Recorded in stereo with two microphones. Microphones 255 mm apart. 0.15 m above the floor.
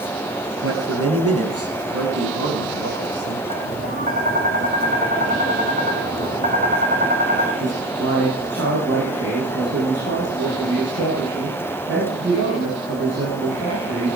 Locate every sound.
0.6 s a man speaking: 60° right (ahead or behind), 3 m; by 3.4 s 80° right, 6.5 m
3.5 s tapping: 35° right (ahead or behind), 6 m
7.6 s a man speaking: 70° right (ahead or behind), 10 m